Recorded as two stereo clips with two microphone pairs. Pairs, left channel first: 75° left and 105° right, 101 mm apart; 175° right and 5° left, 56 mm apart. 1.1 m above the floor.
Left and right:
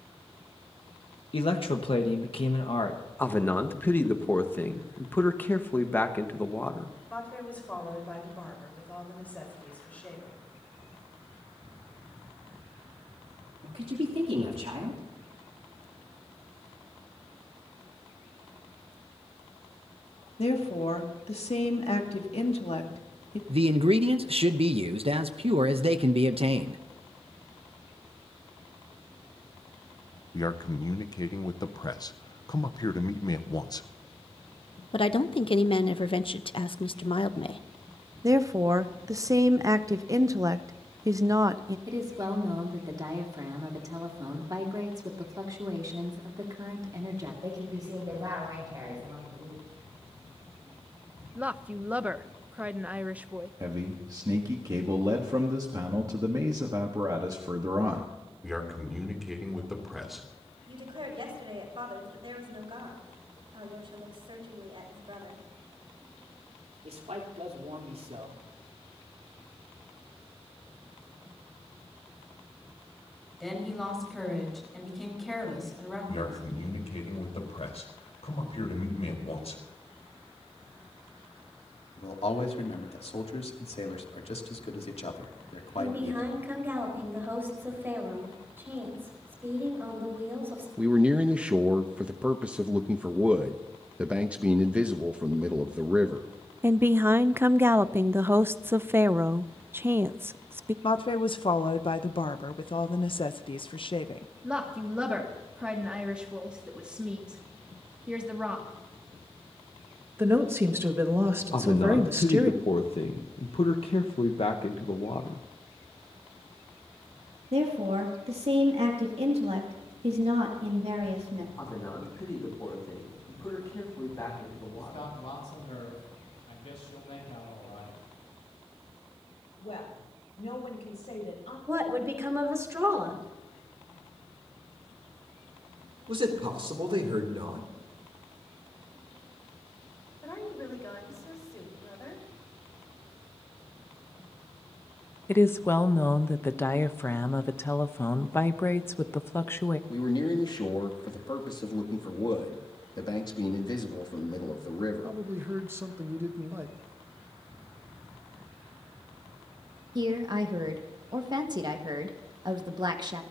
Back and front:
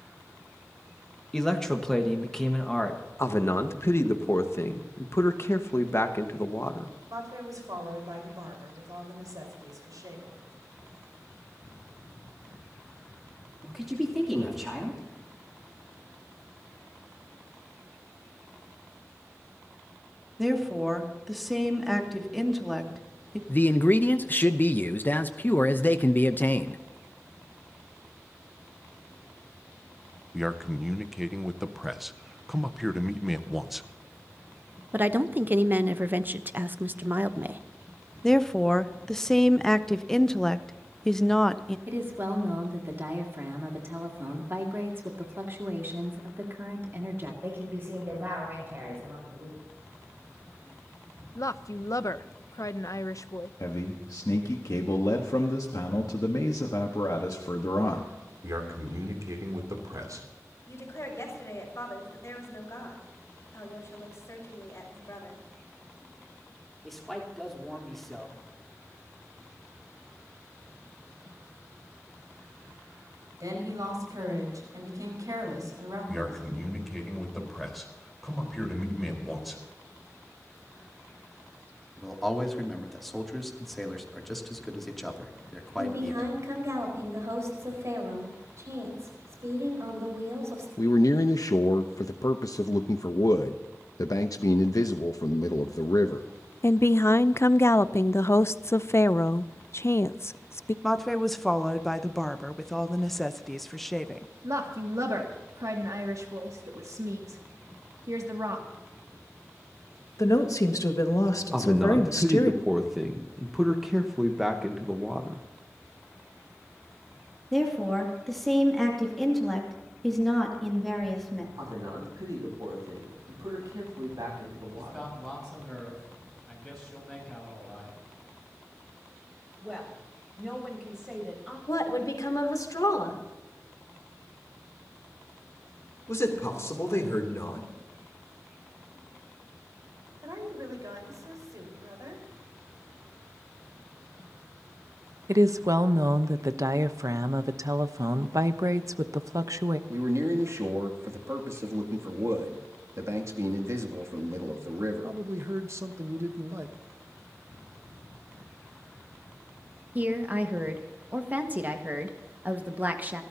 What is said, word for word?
Electroplating became an art. Avenant pitied the poor thing and put her carefully back into the water. Father was followed by the barber with all the necessities for shaving. What could you be thinking of, child? Therefore, the same active intellect. The ingredients should be used as pure as they can be obtained. We are communicating with the press. Come up here to meet me at once. But I don't think any man ever ventured to ask Mister Mildmay. Therefore, the same active intellect is not in... It is well known that the diaphragm of a telephone vibrates with the fluctuations of the current energetic... Lock, you lubber, cried an Irish boy. Heavy, snaky cable led from this panel to the maze of apparatus further on. We are communicating with the press. You declared yesterday at Father's that there is no God. Alyosha looked searchingly at his brother. His fight does warm me so. Then he lost courage and became careless and reckless. We are communicating with the press. Come up here to meet me at once. We'll always remember that soldiers and sailors are just as good as each other. They're quite and behind even. Come galloping the hosts of Pharaoh, chains speeding on the wheels of... We were nearing the shore for the purpose of looking for wood, the banks being invisible from the middle of the river. And behind come galloping the hosts of Pharaoh, chance. Speak. Matvey was followed by the barber with all the necessities for shaving. Lock, you lubber, cried an Irish voice that was Smede's. Here's the rock. The note seems to have been lost. It's so very mysterious. The poor thing and put her carefully back into the water. Therefore, the same active intellect is not in various men. Avenant pitied the poor thing and put her carefully back into the water. Got lots of nerve. I guess she'll make out all right. Well, no one can say that. What would become of Estralla? Was it possible they heard not? It is well known that the diaphragm of a telephone vibrates with the fluctuation. We were nearing the shore for the purpose of looking for wood, the banks being invisible from the middle of the river. Probably heard something we didn't like. Here I heard, or fancied I heard, out of the black shadow.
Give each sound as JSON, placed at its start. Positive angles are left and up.
{"t": 1.3, "sound": "a man speaking", "azimuth_deg": 100, "distance_m": 1.3}
{"t": 3.2, "sound": "a man speaking", "azimuth_deg": 145, "distance_m": 1.3}
{"t": 7.1, "sound": "a woman speaking", "azimuth_deg": 0, "distance_m": 4.5}
{"t": 13.6, "sound": "a woman speaking", "azimuth_deg": -85, "distance_m": 3.0}
{"t": 20.4, "sound": "a woman speaking", "azimuth_deg": 90, "distance_m": 2.5}
{"t": 23.5, "sound": "a man speaking", "azimuth_deg": -120, "distance_m": 0.8}
{"t": 30.3, "sound": "a man speaking", "azimuth_deg": 85, "distance_m": 0.8}
{"t": 34.9, "sound": "a woman speaking", "azimuth_deg": 55, "distance_m": 0.8}
{"t": 38.2, "sound": "a woman speaking", "azimuth_deg": -100, "distance_m": 0.5}
{"t": 41.9, "sound": "a woman speaking", "azimuth_deg": -45, "distance_m": 2.5}
{"t": 47.4, "sound": "a woman speaking", "azimuth_deg": -50, "distance_m": 6.5}
{"t": 51.4, "sound": "a woman speaking", "azimuth_deg": 180, "distance_m": 0.7}
{"t": 53.6, "sound": "a man speaking", "azimuth_deg": -160, "distance_m": 1.3}
{"t": 58.4, "sound": "a man speaking", "azimuth_deg": -15, "distance_m": 3.0}
{"t": 60.7, "sound": "a woman speaking", "azimuth_deg": -135, "distance_m": 6.0}
{"t": 66.8, "sound": "a man speaking", "azimuth_deg": -90, "distance_m": 3.5}
{"t": 73.4, "sound": "a woman speaking", "azimuth_deg": -10, "distance_m": 5.0}
{"t": 76.1, "sound": "a man speaking", "azimuth_deg": 95, "distance_m": 4.0}
{"t": 82.0, "sound": "a man speaking", "azimuth_deg": 95, "distance_m": 2.5}
{"t": 85.8, "sound": "a woman speaking", "azimuth_deg": -30, "distance_m": 4.5}
{"t": 90.8, "sound": "a man speaking", "azimuth_deg": 180, "distance_m": 0.8}
{"t": 96.6, "sound": "a woman speaking", "azimuth_deg": -165, "distance_m": 0.5}
{"t": 100.8, "sound": "a woman speaking", "azimuth_deg": 95, "distance_m": 0.7}
{"t": 104.4, "sound": "a woman speaking", "azimuth_deg": -20, "distance_m": 2.0}
{"t": 110.2, "sound": "a woman speaking", "azimuth_deg": -170, "distance_m": 1.7}
{"t": 111.5, "sound": "a man speaking", "azimuth_deg": 85, "distance_m": 1.0}
{"t": 117.5, "sound": "a woman speaking", "azimuth_deg": -90, "distance_m": 2.5}
{"t": 121.6, "sound": "a man speaking", "azimuth_deg": 15, "distance_m": 9.5}
{"t": 124.8, "sound": "a man speaking", "azimuth_deg": 90, "distance_m": 7.0}
{"t": 129.6, "sound": "a woman speaking", "azimuth_deg": 85, "distance_m": 7.0}
{"t": 131.7, "sound": "a woman speaking", "azimuth_deg": -165, "distance_m": 2.5}
{"t": 136.1, "sound": "a man speaking", "azimuth_deg": -140, "distance_m": 3.0}
{"t": 140.2, "sound": "a woman speaking", "azimuth_deg": 15, "distance_m": 4.5}
{"t": 145.3, "sound": "a woman speaking", "azimuth_deg": 10, "distance_m": 0.9}
{"t": 149.9, "sound": "a man speaking", "azimuth_deg": 35, "distance_m": 2.5}
{"t": 155.0, "sound": "a man speaking", "azimuth_deg": -35, "distance_m": 1.2}
{"t": 159.9, "sound": "a woman speaking", "azimuth_deg": -55, "distance_m": 1.6}